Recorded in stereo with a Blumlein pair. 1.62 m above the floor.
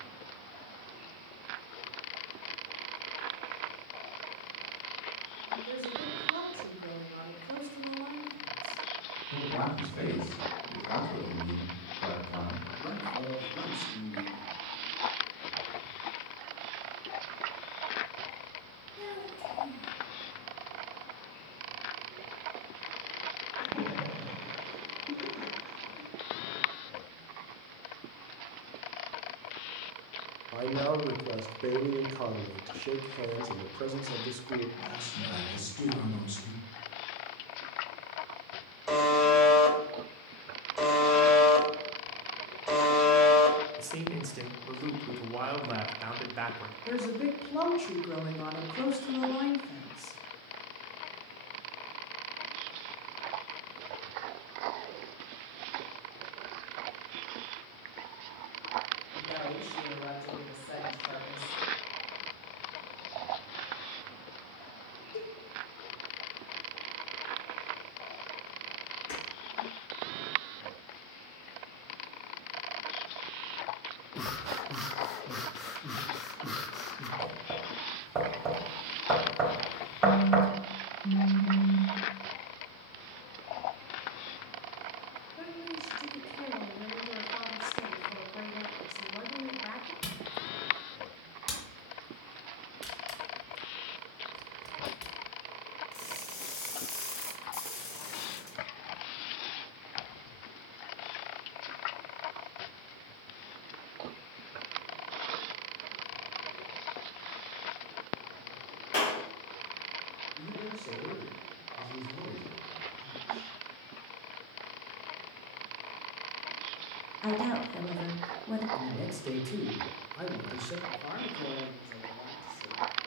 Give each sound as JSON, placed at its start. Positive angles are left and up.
{"t": 5.7, "sound": "a woman speaking", "azimuth_deg": -70, "distance_m": 0.6}
{"t": 9.3, "sound": "a man speaking", "azimuth_deg": 65, "distance_m": 2.5}
{"t": 12.8, "sound": "a man speaking", "azimuth_deg": 35, "distance_m": 1.3}
{"t": 19.0, "sound": "a child speaking", "azimuth_deg": 55, "distance_m": 2.0}
{"t": 23.6, "sound": "a splash", "azimuth_deg": 15, "distance_m": 1.1}
{"t": 30.5, "sound": "a man speaking", "azimuth_deg": -45, "distance_m": 0.5}
{"t": 34.8, "sound": "a man speaking", "azimuth_deg": 55, "distance_m": 1.2}
{"t": 38.9, "sound": "a buzzer", "azimuth_deg": 0, "distance_m": 1.4}
{"t": 43.8, "sound": "a man speaking", "azimuth_deg": -30, "distance_m": 0.7}
{"t": 46.9, "sound": "a woman speaking", "azimuth_deg": 15, "distance_m": 1.2}
{"t": 59.1, "sound": "a woman speaking", "azimuth_deg": 60, "distance_m": 1.6}
{"t": 65.1, "sound": "a cowbell", "azimuth_deg": 65, "distance_m": 1.1}
{"t": 69.1, "sound": "keys jangling", "azimuth_deg": 70, "distance_m": 1.7}
{"t": 74.2, "sound": "breathing", "azimuth_deg": 15, "distance_m": 0.5}
{"t": 77.2, "sound": "knocking", "azimuth_deg": -20, "distance_m": 1.1}
{"t": 80.0, "sound": "a phone buzzing", "azimuth_deg": -25, "distance_m": 0.6}
{"t": 85.4, "sound": "a woman speaking", "azimuth_deg": 30, "distance_m": 1.3}
{"t": 90.0, "sound": "a camera shutter", "azimuth_deg": 0, "distance_m": 1.7}
{"t": 95.9, "sound": "crushing", "azimuth_deg": 50, "distance_m": 1.9}
{"t": 108.9, "sound": "a clap", "azimuth_deg": 60, "distance_m": 1.4}
{"t": 110.3, "sound": "a man speaking", "azimuth_deg": 30, "distance_m": 1.6}
{"t": 117.2, "sound": "a woman speaking", "azimuth_deg": 5, "distance_m": 0.7}
{"t": 118.8, "sound": "a man speaking", "azimuth_deg": 0, "distance_m": 1.2}
{"t": 120.9, "sound": "a man speaking", "azimuth_deg": 55, "distance_m": 0.8}